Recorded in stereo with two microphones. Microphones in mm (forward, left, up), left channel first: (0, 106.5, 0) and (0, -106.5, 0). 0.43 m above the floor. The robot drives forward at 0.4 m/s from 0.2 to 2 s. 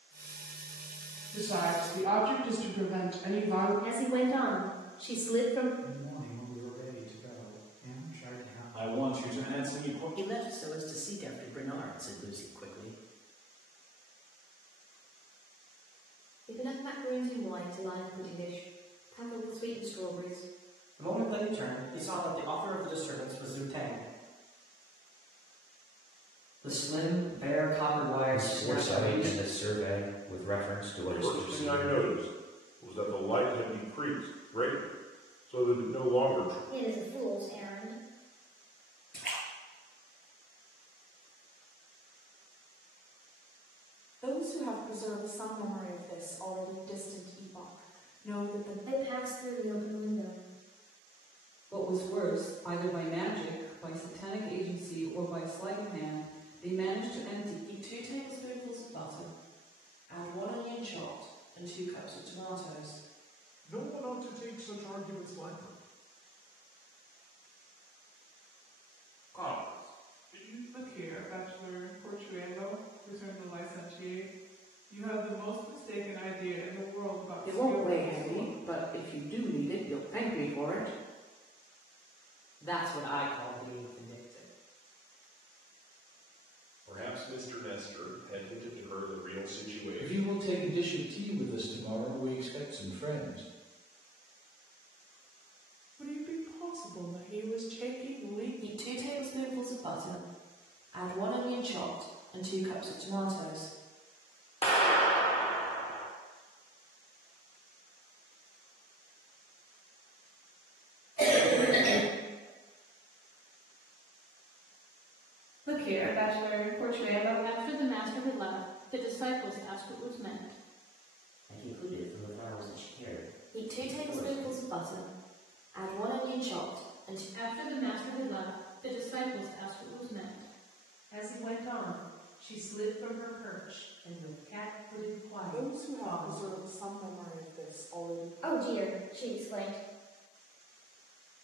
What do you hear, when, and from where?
1.3 s a woman speaking: 40° right (ahead or behind), 1.7 m; by 3.7 s 35° right (ahead or behind), 1.9 m
3.8 s a woman speaking: 25° left (ahead or behind), 0.9 m
5.8 s a man speaking: 45° left (ahead or behind), 1.5 m
8.7 s a man speaking: 35° right (ahead or behind), 1.3 m
10.2 s a man speaking: 5° left (ahead or behind), 0.8 m
16.5 s a woman speaking: 25° left (ahead or behind), 1.2 m
21.0 s a man speaking: 30° right (ahead or behind), 1.4 m
26.6 s a man speaking: 30° right (ahead or behind), 1.6 m
28.3 s a man speaking: 30° left (ahead or behind), 0.8 m
31.1 s a man speaking: 35° left (ahead or behind), 1.0 m
36.7 s a woman speaking: 10° right (ahead or behind), 1.4 m
39.1 s a splash: 70° left (ahead or behind), 1.3 m
44.2 s a woman speaking: 10° left (ahead or behind), 1.2 m
48.9 s a woman speaking: 25° right (ahead or behind), 0.9 m
51.7 s a woman speaking: 5° left (ahead or behind), 1.4 m
57.6 s a woman speaking: 60° left (ahead or behind), 1.7 m
63.6 s a man speaking: 10° left (ahead or behind), 1.0 m
69.3 s a man speaking: 15° left (ahead or behind), 1.3 m
70.7 s a woman speaking: 5° right (ahead or behind), 1.8 m
77.5 s a woman speaking: 15° left (ahead or behind), 0.8 m
82.6 s a man speaking: 15° left (ahead or behind), 0.8 m
86.9 s a man speaking: 40° right (ahead or behind), 1.2 m
90.0 s a man speaking: 30° right (ahead or behind), 1.3 m
96.0 s a woman speaking: 5° right (ahead or behind), 1.0 m
98.6 s a woman speaking: 25° right (ahead or behind), 0.9 m
104.6 s a clap: 30° left (ahead or behind), 0.8 m
111.2 s a cough: 50° left (ahead or behind), 1.8 m
115.7 s a woman speaking: 60° right (ahead or behind), 1.7 m
117.4 s a woman speaking: 15° right (ahead or behind), 0.7 m
121.5 s a man speaking: 55° left (ahead or behind), 1.9 m
123.5 s a woman speaking: 15° right (ahead or behind), 1.0 m
127.3 s a woman speaking: 50° right (ahead or behind), 1.6 m
131.1 s a woman speaking: 40° left (ahead or behind), 1.6 m
135.5 s a woman speaking: 10° right (ahead or behind), 0.8 m
138.4 s a woman speaking: 25° left (ahead or behind), 1.1 m